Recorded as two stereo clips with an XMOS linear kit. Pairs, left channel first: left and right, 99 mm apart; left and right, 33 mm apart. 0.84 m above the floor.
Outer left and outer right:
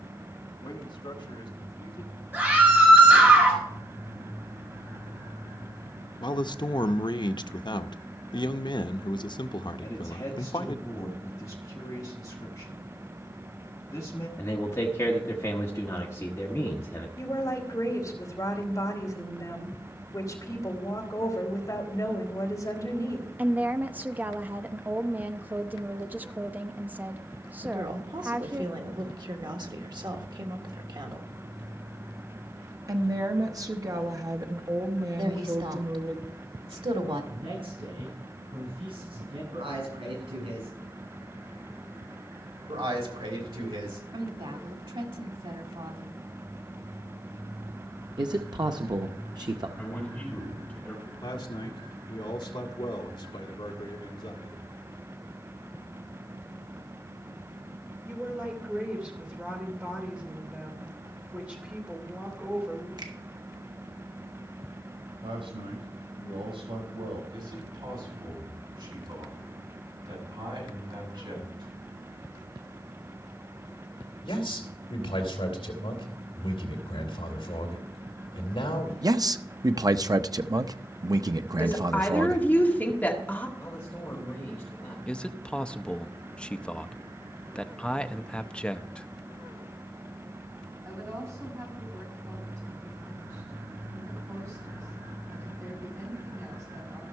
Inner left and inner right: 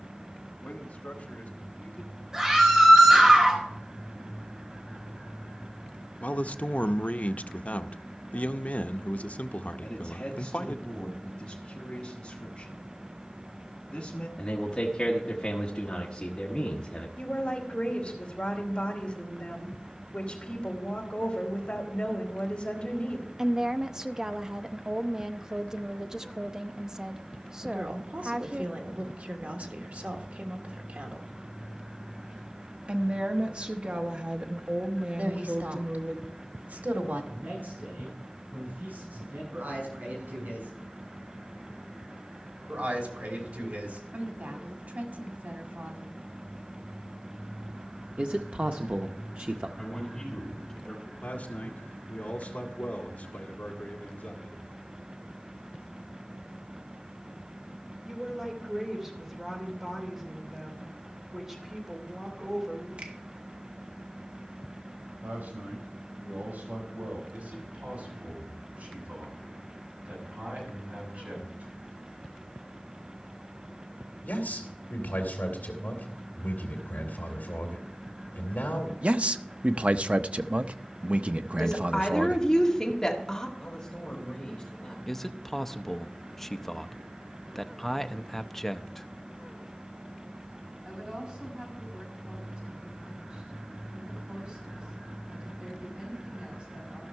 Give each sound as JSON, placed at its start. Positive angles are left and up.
{"t": 0.6, "sound": "a man speaking", "side_deg": 55, "distance_m": 1.4}
{"t": 2.3, "sound": "a scream", "side_deg": -20, "distance_m": 3.5}
{"t": 6.2, "sound": "a man speaking", "side_deg": 55, "distance_m": 0.5}
{"t": 9.8, "sound": "a man speaking", "side_deg": 40, "distance_m": 1.5}
{"t": 14.4, "sound": "a man speaking", "side_deg": 30, "distance_m": 1.2}
{"t": 17.2, "sound": "a woman speaking", "side_deg": 35, "distance_m": 2.5}
{"t": 23.4, "sound": "a woman speaking", "side_deg": -20, "distance_m": 0.6}
{"t": 27.6, "sound": "a woman speaking", "side_deg": -50, "distance_m": 1.4}
{"t": 32.9, "sound": "a woman speaking", "side_deg": -40, "distance_m": 1.0}
{"t": 35.2, "sound": "a woman speaking", "side_deg": -75, "distance_m": 1.7}
{"t": 37.3, "sound": "a man speaking", "side_deg": -85, "distance_m": 6.0}
{"t": 39.5, "sound": "a man speaking", "side_deg": -85, "distance_m": 7.5}
{"t": 42.7, "sound": "a man speaking", "side_deg": -70, "distance_m": 3.0}
{"t": 44.1, "sound": "a woman speaking", "side_deg": -65, "distance_m": 1.6}
{"t": 48.2, "sound": "a man speaking", "side_deg": -50, "distance_m": 0.6}
{"t": 49.8, "sound": "a man speaking", "side_deg": 15, "distance_m": 4.0}
{"t": 51.2, "sound": "a man speaking", "side_deg": 60, "distance_m": 1.8}
{"t": 58.0, "sound": "a woman speaking", "side_deg": -15, "distance_m": 3.0}
{"t": 63.0, "sound": "a finger snap", "side_deg": -50, "distance_m": 1.2}
{"t": 65.2, "sound": "a man speaking", "side_deg": -75, "distance_m": 5.0}
{"t": 67.3, "sound": "a man speaking", "side_deg": -60, "distance_m": 7.0}
{"t": 74.2, "sound": "a man speaking", "side_deg": 75, "distance_m": 2.5}
{"t": 79.0, "sound": "a man speaking", "side_deg": -45, "distance_m": 0.5}
{"t": 81.6, "sound": "a woman speaking", "side_deg": 20, "distance_m": 2.0}
{"t": 83.6, "sound": "a man speaking", "side_deg": 20, "distance_m": 3.5}
{"t": 85.1, "sound": "a man speaking", "side_deg": 10, "distance_m": 0.6}
{"t": 90.8, "sound": "a woman speaking", "side_deg": -35, "distance_m": 6.0}